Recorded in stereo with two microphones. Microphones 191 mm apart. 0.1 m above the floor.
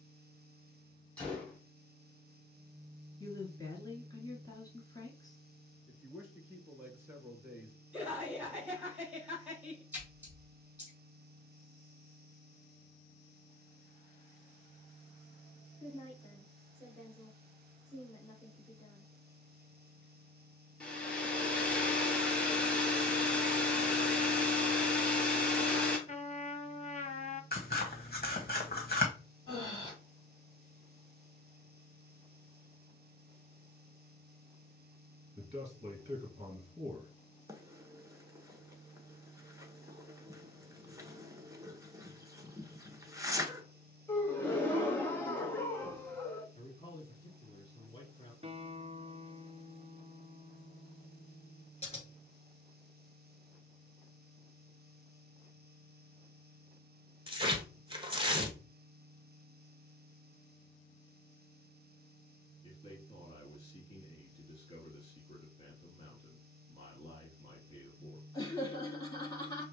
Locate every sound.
1.2 s a gunshot: 5° left (ahead or behind), 2.5 m
3.2 s a woman speaking: 20° left (ahead or behind), 1.3 m
5.9 s a man speaking: 10° right (ahead or behind), 1.4 m
7.9 s laughter: 10° right (ahead or behind), 3 m
9.9 s a splash: 10° right (ahead or behind), 2.5 m
15.8 s a woman speaking: 10° left (ahead or behind), 2.5 m
20.8 s a hair dryer: 5° left (ahead or behind), 1.4 m
26.1 s a trumpet: 40° left (ahead or behind), 0.6 m
27.5 s scissors: 55° left (ahead or behind), 1.3 m
29.5 s breathing: 25° left (ahead or behind), 2.5 m
35.4 s a man speaking: 20° right (ahead or behind), 1.8 m
37.5 s a bird: 15° right (ahead or behind), 0.8 m
44.1 s a gasp: 10° left (ahead or behind), 1.0 m
46.5 s a man speaking: 25° left (ahead or behind), 2.5 m
48.4 s a guitar: 30° right (ahead or behind), 0.5 m
51.8 s scissors: 35° left (ahead or behind), 1.4 m
57.3 s tearing paper: 25° right (ahead or behind), 0.8 m
62.6 s a man speaking: 30° left (ahead or behind), 1.3 m
68.3 s laughter: 20° left (ahead or behind), 2.5 m